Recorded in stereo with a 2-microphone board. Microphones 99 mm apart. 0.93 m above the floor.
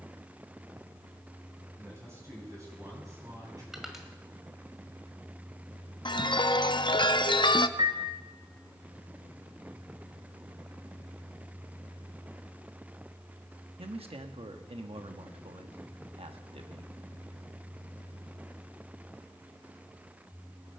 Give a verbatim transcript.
Let us do this one slide. Can we stand for any more remarks, boys? Asked Dippy.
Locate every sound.
1.8 s a man speaking: 25° right (ahead or behind), 6.5 m; by 3.6 s 40° right (ahead or behind), 7 m
3.7 s crushing: 5° right (ahead or behind), 1.9 m
6.0 s a chime: 50° left (ahead or behind), 0.5 m
7.8 s a piano: 55° right (ahead or behind), 0.8 m
13.8 s a man speaking: 75° right (ahead or behind), 1.2 m